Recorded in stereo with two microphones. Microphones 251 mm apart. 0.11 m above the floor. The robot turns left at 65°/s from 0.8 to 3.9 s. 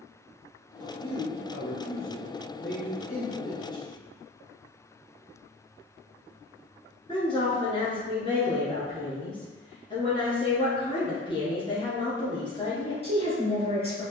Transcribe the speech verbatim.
Friends often ask me vaguely about peonies, and when I say what kind of peonies, they have not the least idea. She has never expressed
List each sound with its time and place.
0.8 s a man speaking: 15° right (ahead or behind), 1.1 m; by 4.0 s 20° left (ahead or behind), 1.1 m
7.1 s a woman speaking: 20° left (ahead or behind), 1.2 m
13.0 s a woman speaking: 25° right (ahead or behind), 1.8 m